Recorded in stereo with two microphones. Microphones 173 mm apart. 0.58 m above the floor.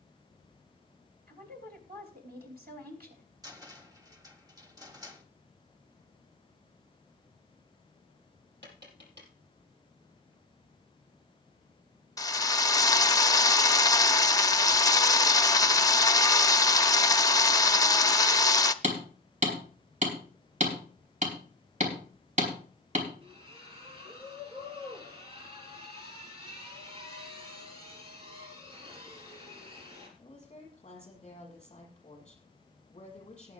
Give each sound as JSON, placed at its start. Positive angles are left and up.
{"t": 1.3, "sound": "a woman speaking", "side_deg": -65, "distance_m": 3.5}
{"t": 3.4, "sound": "a cupboard door", "side_deg": -20, "distance_m": 1.5}
{"t": 8.6, "sound": "tapping", "side_deg": -80, "distance_m": 5.0}
{"t": 12.2, "sound": "a drill", "side_deg": 20, "distance_m": 0.6}
{"t": 18.8, "sound": "hammering", "side_deg": -45, "distance_m": 3.5}
{"t": 23.2, "sound": "a splash", "side_deg": -30, "distance_m": 4.0}
{"t": 30.2, "sound": "a woman speaking", "side_deg": 40, "distance_m": 6.0}